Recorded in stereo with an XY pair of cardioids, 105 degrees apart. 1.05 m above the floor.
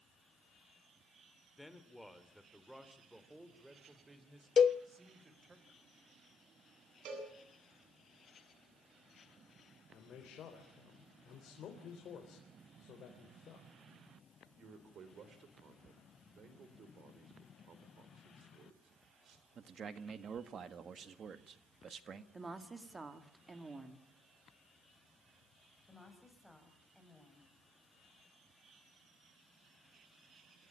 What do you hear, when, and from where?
1.6 s a man speaking: 5° left, 3.5 m; by 5.6 s 25° right, 4.5 m
4.6 s a cowbell: 45° left, 0.6 m
7.0 s a cowbell: 70° right, 8.5 m
9.9 s a man speaking: 65° left, 4 m
14.5 s a man speaking: 55° right, 4.5 m
19.6 s a man speaking: 50° right, 1.8 m
22.3 s a woman speaking: 25° right, 2.5 m
25.9 s a woman speaking: 15° left, 6 m